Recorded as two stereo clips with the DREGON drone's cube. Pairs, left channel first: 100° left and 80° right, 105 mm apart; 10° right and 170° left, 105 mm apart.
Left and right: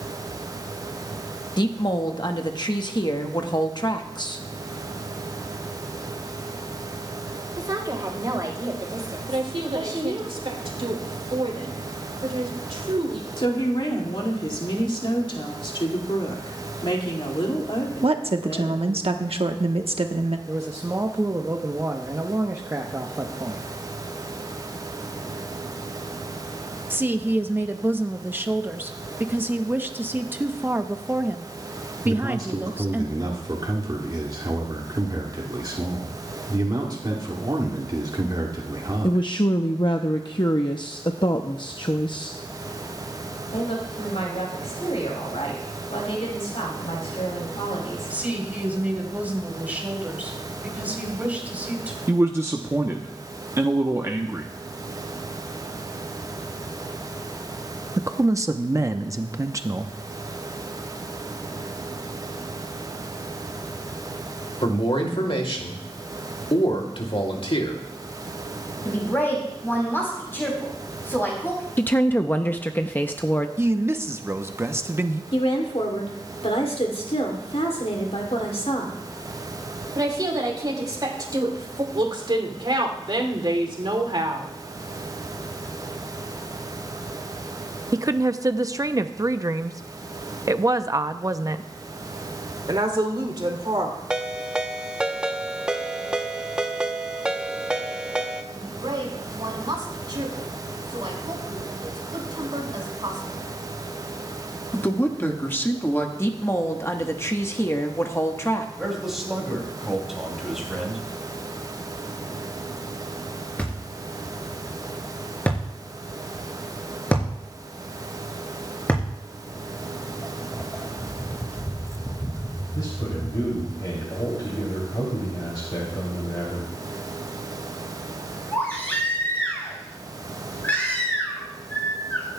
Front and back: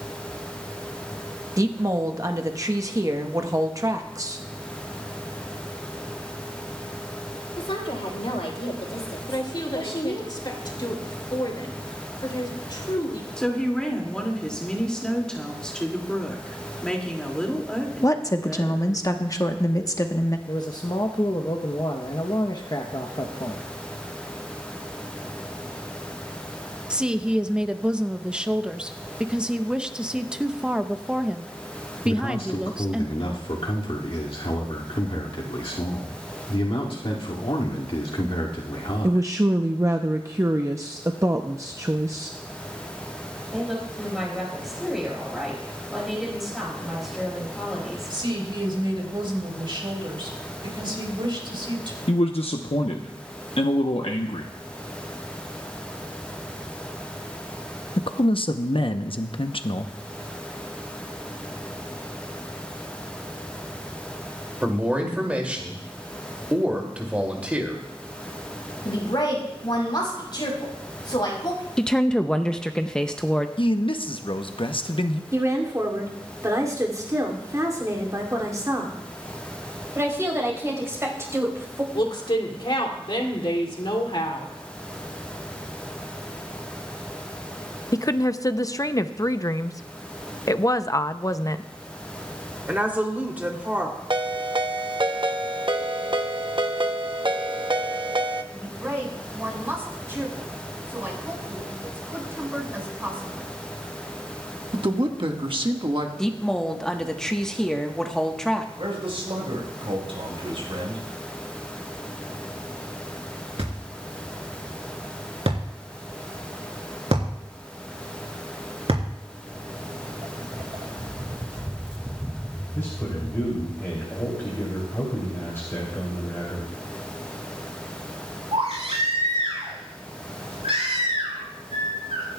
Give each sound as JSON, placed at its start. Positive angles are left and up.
{"t": 1.6, "sound": "a woman speaking", "azimuth_deg": 120, "distance_m": 1.0}
{"t": 7.5, "sound": "a woman speaking", "azimuth_deg": -30, "distance_m": 3.5}
{"t": 9.3, "sound": "a woman speaking", "azimuth_deg": -55, "distance_m": 3.0}
{"t": 13.4, "sound": "a woman speaking", "azimuth_deg": 70, "distance_m": 2.0}
{"t": 18.0, "sound": "a woman speaking", "azimuth_deg": -65, "distance_m": 1.1}
{"t": 20.5, "sound": "a man speaking", "azimuth_deg": -30, "distance_m": 0.9}
{"t": 26.9, "sound": "a woman speaking", "azimuth_deg": -115, "distance_m": 0.7}
{"t": 32.0, "sound": "a man speaking", "azimuth_deg": -35, "distance_m": 2.0}
{"t": 39.0, "sound": "a woman speaking", "azimuth_deg": 115, "distance_m": 0.6}
{"t": 43.5, "sound": "a woman speaking", "azimuth_deg": 80, "distance_m": 5.0}
{"t": 48.1, "sound": "a woman speaking", "azimuth_deg": -155, "distance_m": 3.5}
{"t": 52.1, "sound": "a man speaking", "azimuth_deg": -15, "distance_m": 0.9}
{"t": 58.0, "sound": "a man speaking", "azimuth_deg": -25, "distance_m": 0.8}
{"t": 64.6, "sound": "a man speaking", "azimuth_deg": 95, "distance_m": 2.0}
{"t": 68.8, "sound": "a woman speaking", "azimuth_deg": 35, "distance_m": 5.5}
{"t": 71.8, "sound": "a woman speaking", "azimuth_deg": 60, "distance_m": 0.6}
{"t": 73.6, "sound": "a man speaking", "azimuth_deg": -20, "distance_m": 0.8}
{"t": 75.3, "sound": "a woman speaking", "azimuth_deg": 110, "distance_m": 2.5}
{"t": 80.0, "sound": "a woman speaking", "azimuth_deg": -130, "distance_m": 4.5}
{"t": 82.0, "sound": "a woman speaking", "azimuth_deg": -45, "distance_m": 2.5}
{"t": 87.9, "sound": "a woman speaking", "azimuth_deg": -50, "distance_m": 0.6}
{"t": 92.7, "sound": "a woman speaking", "azimuth_deg": -120, "distance_m": 2.5}
{"t": 94.1, "sound": "a ringtone", "azimuth_deg": -160, "distance_m": 0.8}
{"t": 98.5, "sound": "a woman speaking", "azimuth_deg": -125, "distance_m": 5.5}
{"t": 104.7, "sound": "a man speaking", "azimuth_deg": 165, "distance_m": 1.4}
{"t": 106.2, "sound": "a woman speaking", "azimuth_deg": 65, "distance_m": 1.0}
{"t": 108.8, "sound": "a man speaking", "azimuth_deg": -165, "distance_m": 5.0}
{"t": 113.6, "sound": "a thud", "azimuth_deg": 175, "distance_m": 3.5}
{"t": 119.5, "sound": "footsteps", "azimuth_deg": -165, "distance_m": 1.9}
{"t": 122.8, "sound": "a man speaking", "azimuth_deg": 55, "distance_m": 3.0}
{"t": 128.5, "sound": "a baby crying", "azimuth_deg": 170, "distance_m": 4.5}